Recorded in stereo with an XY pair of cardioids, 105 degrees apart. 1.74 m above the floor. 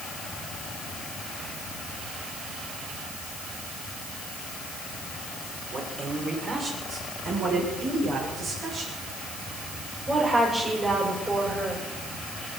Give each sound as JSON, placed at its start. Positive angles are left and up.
{"t": 5.7, "sound": "a man speaking", "azimuth_deg": -40, "distance_m": 5.5}
{"t": 10.1, "sound": "a woman speaking", "azimuth_deg": -20, "distance_m": 6.5}